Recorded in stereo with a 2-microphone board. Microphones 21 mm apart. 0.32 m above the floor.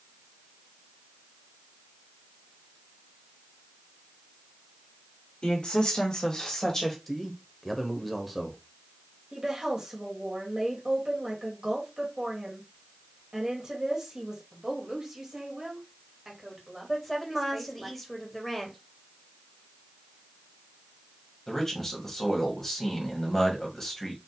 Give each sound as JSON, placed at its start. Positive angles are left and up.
{"t": 5.4, "sound": "a woman speaking", "side_deg": 50, "distance_m": 2.0}
{"t": 7.1, "sound": "a man speaking", "side_deg": 0, "distance_m": 1.0}
{"t": 9.3, "sound": "a woman speaking", "side_deg": -25, "distance_m": 1.7}
{"t": 14.5, "sound": "a woman speaking", "side_deg": -25, "distance_m": 1.7}
{"t": 16.9, "sound": "a woman speaking", "side_deg": 5, "distance_m": 1.4}
{"t": 21.5, "sound": "a man speaking", "side_deg": 10, "distance_m": 2.0}